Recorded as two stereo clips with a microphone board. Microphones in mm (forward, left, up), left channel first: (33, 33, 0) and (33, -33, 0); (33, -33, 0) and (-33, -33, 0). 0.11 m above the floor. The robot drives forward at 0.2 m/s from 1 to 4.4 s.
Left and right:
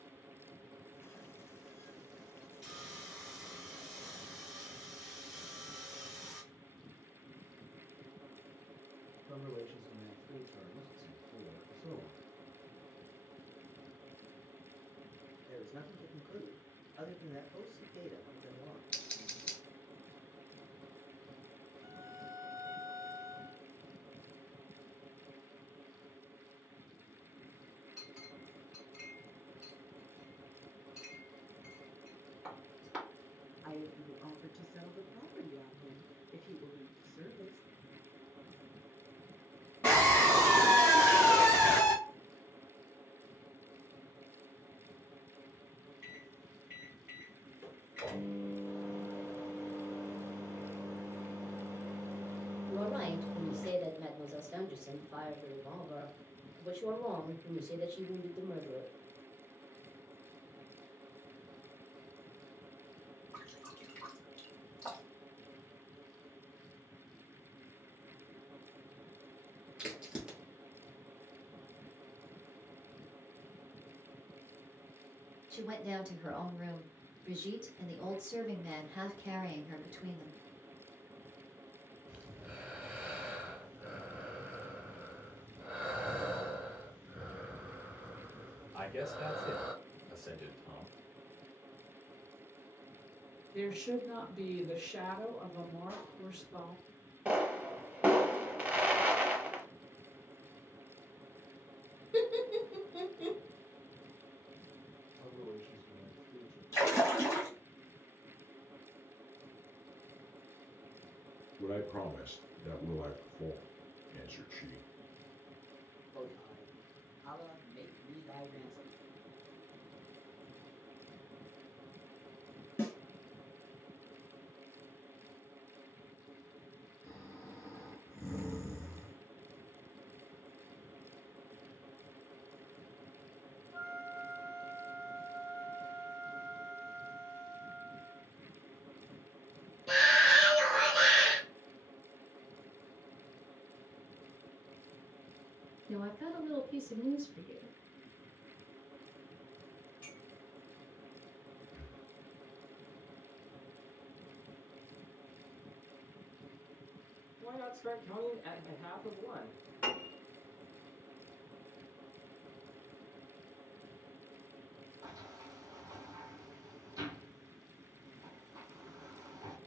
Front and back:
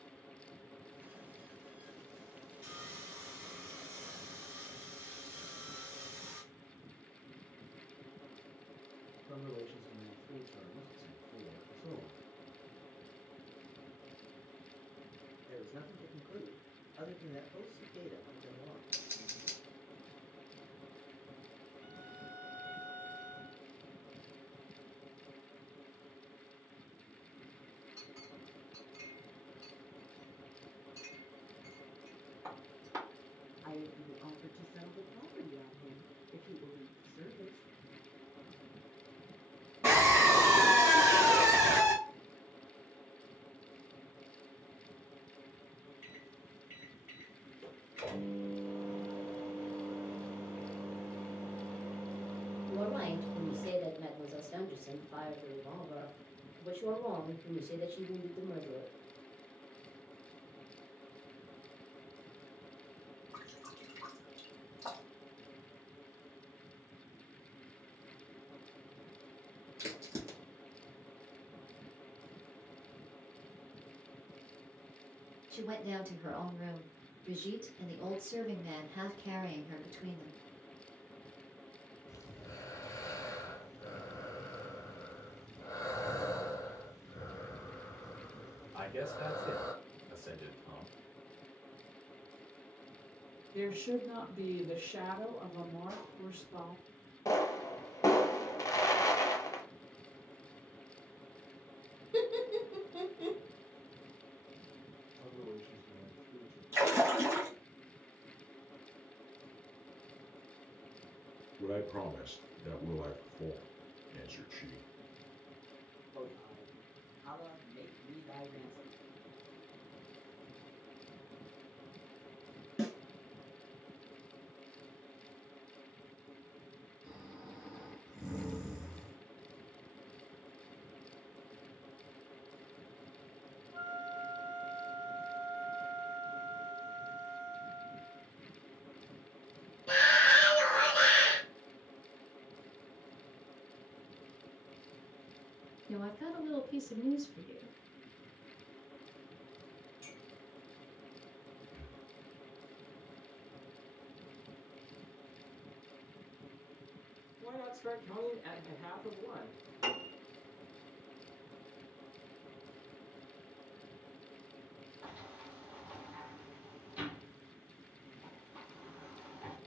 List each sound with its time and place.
2.6 s sawing: 175° left, 1.9 m; by 6.4 s straight behind, 2 m
9.3 s a man speaking: 105° right, 1.1 m
15.5 s a man speaking: 150° left, 1.3 m
18.9 s scissors: 150° left, 0.6 m
21.8 s a violin: 115° right, 0.5 m
28.0 s a clink: 170° right, 1.7 m
33.6 s a woman speaking: 5° left, 1.1 m
39.8 s a scream: 145° left, 1.9 m
46.0 s a microwave: 150° right, 1.7 m
52.7 s a woman speaking: 145° right, 1.6 m
63.3 s dripping: 155° left, 1.5 m
69.8 s a crack: 165° right, 1.1 m
75.5 s a woman speaking: 150° right, 1.7 m
82.1 s breathing: 20° right, 0.6 m
88.7 s a man speaking: 170° left, 1.7 m
93.5 s a woman speaking: 165° right, 1.5 m
95.9 s an explosion: 150° right, 1.0 m
97.2 s a pop: 25° right, 0.6 m
102.1 s laughter: 135° right, 1.3 m
105.2 s a man speaking: 170° right, 1.6 m
106.7 s a splash: 135° left, 1.4 m
111.6 s a man speaking: 110° left, 1.1 m
116.1 s a man speaking: 175° right, 1.2 m
122.8 s a snare drum: 105° left, 1.4 m
127.0 s snoring: 105° left, 1.1 m
133.7 s a flute: 125° right, 1.9 m
139.9 s a shout: 5° left, 1.4 m
145.9 s a woman speaking: 80° right, 1.2 m
150.0 s a clink: 145° left, 2 m
151.7 s breathing: 140° left, 1.1 m
157.4 s a man speaking: 105° left, 1.3 m
159.8 s a piano: 155° left, 1.4 m
165.0 s a sliding door: 115° right, 0.7 m